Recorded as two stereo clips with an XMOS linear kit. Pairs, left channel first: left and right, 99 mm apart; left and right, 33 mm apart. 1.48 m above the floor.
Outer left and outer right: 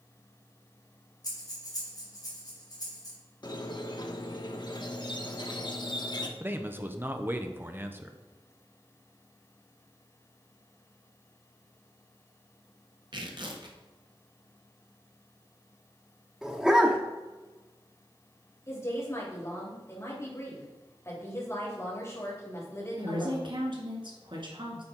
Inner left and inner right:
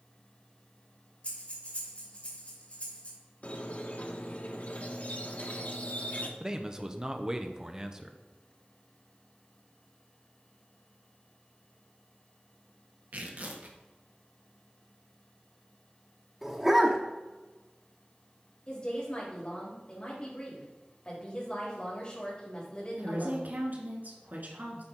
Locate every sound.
1.2 s breathing: 40° left (ahead or behind), 2.5 m
3.4 s a squeak: 45° left (ahead or behind), 0.9 m
6.4 s a man speaking: 20° right (ahead or behind), 0.8 m
13.1 s tearing paper: 50° right (ahead or behind), 1.2 m
16.4 s a dog barking: 5° right (ahead or behind), 1.0 m
18.7 s a woman speaking: 25° left (ahead or behind), 3.5 m
23.0 s a woman speaking: 55° right (ahead or behind), 2.5 m